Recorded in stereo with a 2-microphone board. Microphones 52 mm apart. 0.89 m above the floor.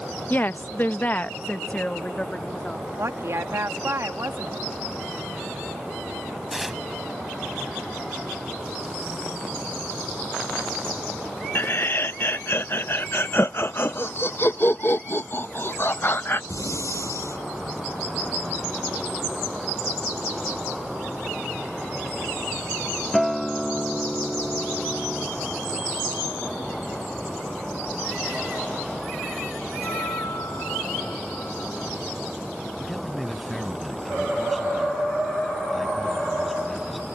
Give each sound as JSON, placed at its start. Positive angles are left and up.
{"t": 0.3, "sound": "a woman speaking", "side_deg": 35}
{"t": 3.0, "sound": "a woman speaking", "side_deg": -65}
{"t": 6.5, "sound": "tearing paper", "side_deg": -5}
{"t": 11.6, "sound": "laughter", "side_deg": 45}
{"t": 16.5, "sound": "breathing", "side_deg": 75}
{"t": 23.1, "sound": "a guitar", "side_deg": 5}
{"t": 29.8, "sound": "a guitar", "side_deg": 75}
{"t": 32.8, "sound": "a man speaking", "side_deg": 5}